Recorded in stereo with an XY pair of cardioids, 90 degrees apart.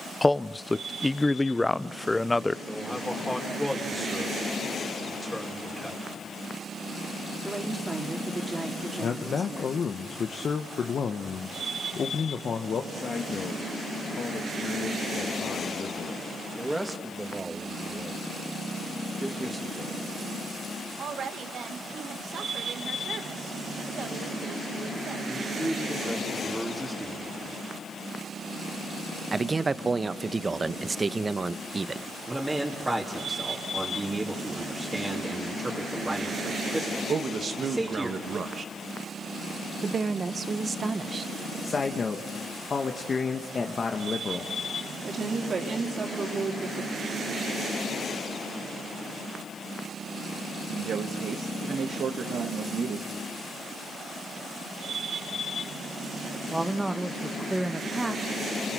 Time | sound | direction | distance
0.2 | a man speaking | 15° left | 0.5 m
2.7 | a man speaking | 10° left | 4 m
7.5 | a woman speaking | 15° right | 3 m
9.0 | a man speaking | 50° left | 1.2 m
12.9 | a man speaking | 50° left | 1.7 m
16.6 | a man speaking | 15° right | 2 m
21.0 | a woman speaking | 65° right | 1.7 m
25.3 | a man speaking | 5° right | 3 m
29.3 | a man speaking | 30° right | 0.8 m
32.3 | a man speaking | 15° right | 2.5 m
37.1 | a man speaking | 50° right | 1.9 m
39.8 | a woman speaking | 40° right | 1.2 m
41.6 | a man speaking | 40° left | 1.5 m
45.0 | a woman speaking | 50° right | 3 m
50.7 | a man speaking | 65° right | 1.6 m
56.5 | a man speaking | 10° right | 1.1 m